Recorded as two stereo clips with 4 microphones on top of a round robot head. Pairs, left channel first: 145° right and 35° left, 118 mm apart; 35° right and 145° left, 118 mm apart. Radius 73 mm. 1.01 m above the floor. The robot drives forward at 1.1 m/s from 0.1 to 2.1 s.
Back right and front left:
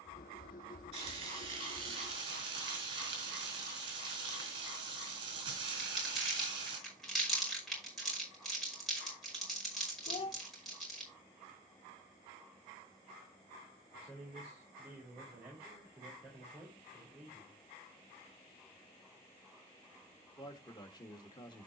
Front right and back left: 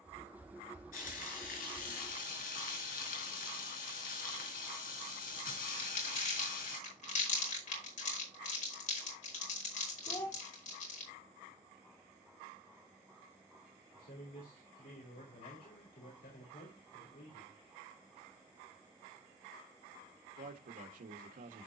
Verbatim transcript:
Sending this being over the luncheon to get cutting point for the A B. Large production was the cosmic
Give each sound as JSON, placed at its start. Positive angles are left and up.
{"t": 0.9, "sound": "frying", "azimuth_deg": -15, "distance_m": 5.0}
{"t": 5.8, "sound": "crumpling", "azimuth_deg": -55, "distance_m": 5.5}
{"t": 10.1, "sound": "a child speaking", "azimuth_deg": -95, "distance_m": 1.0}
{"t": 13.9, "sound": "a man speaking", "azimuth_deg": -45, "distance_m": 4.5}
{"t": 20.4, "sound": "a man speaking", "azimuth_deg": 155, "distance_m": 1.5}